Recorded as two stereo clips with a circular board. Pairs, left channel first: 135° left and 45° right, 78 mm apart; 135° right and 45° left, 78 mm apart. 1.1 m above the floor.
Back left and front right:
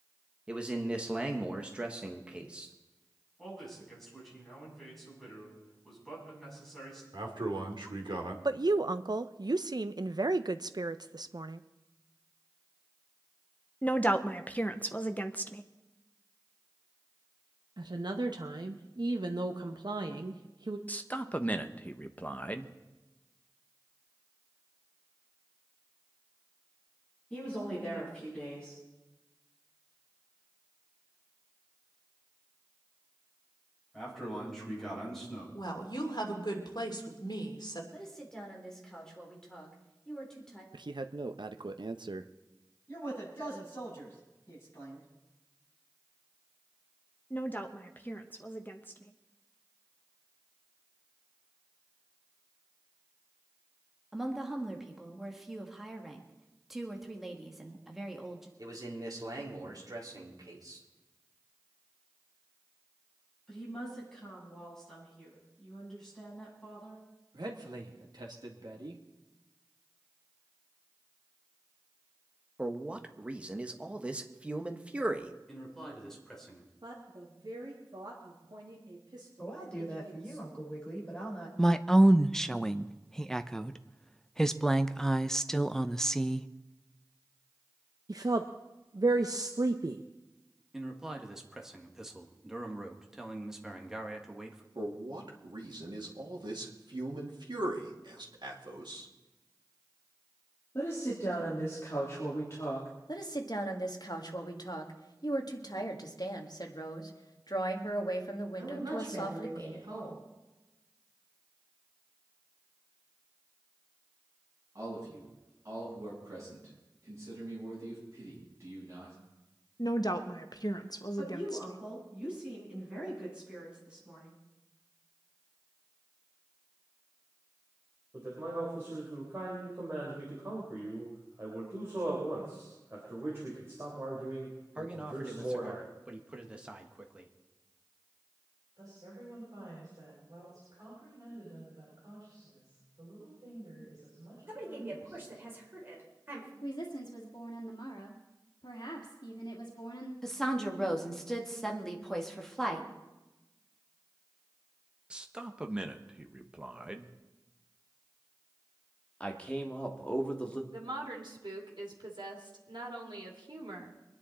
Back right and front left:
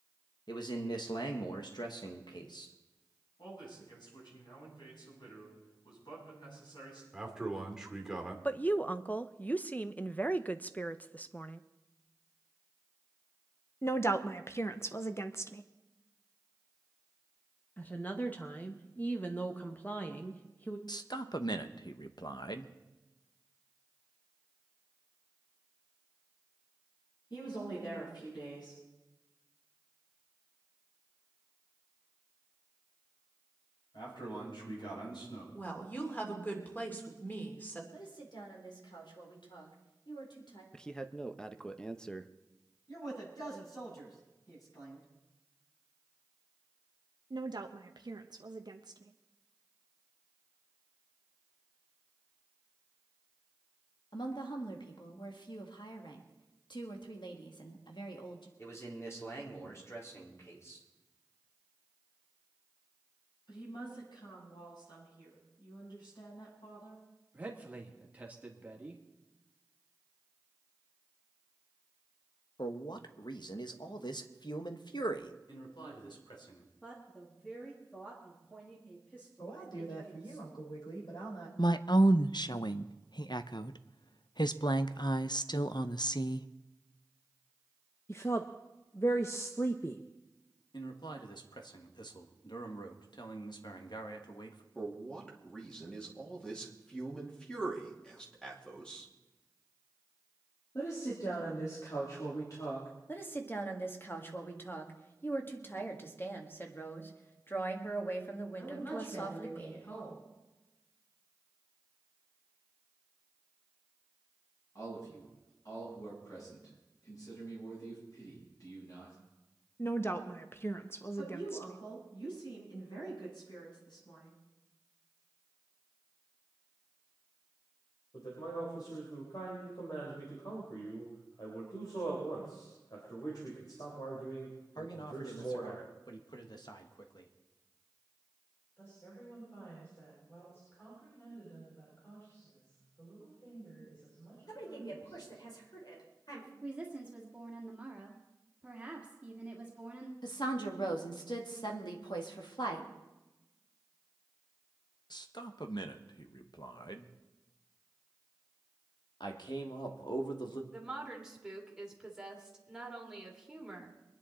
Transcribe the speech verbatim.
It was in Miss Langmore's dressing case. All this against which he now inveighs so bitterly was but a necessary. After lunch, we got. But you, uncle, you seem in very good spirits this morning. No doubt my appearance was against me. At another time, even though complying, he would stop a minute, he replied. He was only there a few days. After lunch, we got on snow. Well, you'll have a good place with me, said. Let us sit down on this couch while we talk. You are too tight. He had no adequate answer. You're with a dozen soldiers, he exclaimed. No doubt my appearance was against me. Among the humbler people were a few of higher rank, two or three ladies and a very old. It was in Miss Langmore's dressing case. But he mustn't come whilst I'm here. You understand that, Father? Dreadfully, attested Betty. For what reason is all this fume and fury? In reply to this pressing. But the very thought of pointing a pistol. Oh, I'd do that for you, Uncle Wiggily, but I'll not. My own showing, he echoed, his blank eyes still on the sea. He felt very sleepy. In reply to this pressing epistle, Durham wrote, telling Miss Berengaria to wait for... For what reason is all this fume and fury? Asked Athos. Let us sit down on this couch while we talk. Let us sit down on this couch while we talk. You are too tired to stand, said Rose, drawing her away from the window to a softly painted home. All of you, all who are present, consider me worthy of pity, do you not? No doubt my appearance was but against you, me. Uncle, you seem in very good spirits this morning. But if my officers will kindly command me to conquer you, I will do so at once, after which we could stop arguing. Hargan offered him a cigar, but he put it aside quickly. Thus everyone finds that while it's conquered and is about consciousness, the little finger is as much... Somebody gave me a push that has hurt it. I'm... Resistance was born on the morrow. Perhaps even it was born on... Cassandra rose and stood suddenly poised for flight. Stop a minute, he replied. I came up over the... The modern spook is possessed not only of humor,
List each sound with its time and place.
0.5 s a man speaking: 120° right, 1.3 m
3.4 s a man speaking: 140° right, 8 m
7.1 s a man speaking: 40° right, 2.5 m
8.4 s a woman speaking: 65° right, 0.6 m
13.8 s a woman speaking: 165° right, 0.8 m
17.8 s a woman speaking: 65° right, 0.9 m
20.9 s a man speaking: 155° right, 0.9 m
27.3 s a woman speaking: 140° right, 7.5 m
33.9 s a man speaking: 140° right, 6.5 m
35.5 s a woman speaking: 160° left, 2.5 m
37.9 s a woman speaking: 140° right, 3.5 m
40.7 s a man speaking: 55° right, 0.7 m
42.9 s a man speaking: 165° right, 7 m
47.3 s a woman speaking: 70° left, 0.8 m
54.1 s a woman speaking: 130° right, 1.6 m
58.6 s a man speaking: 85° right, 3.5 m
63.5 s a woman speaking: 140° right, 8.5 m
67.3 s a man speaking: 25° right, 2 m
72.6 s a man speaking: 120° right, 1.1 m
75.5 s a man speaking: 140° right, 3.5 m
76.8 s a woman speaking: 65° right, 2.5 m
79.4 s a man speaking: 150° right, 4.5 m
81.6 s a woman speaking: 140° right, 0.5 m
88.1 s a woman speaking: 80° right, 0.6 m
90.7 s a man speaking: 130° right, 1.7 m
94.8 s a man speaking: 55° right, 2.5 m
100.8 s a woman speaking: 175° right, 3 m
103.1 s a woman speaking: 165° left, 1.7 m
108.6 s a woman speaking: 75° right, 7.5 m
114.8 s a man speaking: 95° right, 9 m
119.8 s a woman speaking: 165° left, 0.8 m
121.2 s a woman speaking: 120° right, 8.5 m
128.1 s a man speaking: 100° right, 4 m
134.8 s a man speaking: 120° right, 1.7 m
138.8 s a woman speaking: 80° right, 7.5 m
144.5 s a woman speaking: 105° right, 4.5 m
146.6 s a woman speaking: 120° left, 1.8 m
150.2 s a woman speaking: 140° right, 2 m
155.1 s a man speaking: 120° right, 1.1 m
159.2 s a man speaking: 150° right, 1.7 m
160.7 s a woman speaking: 40° right, 2.5 m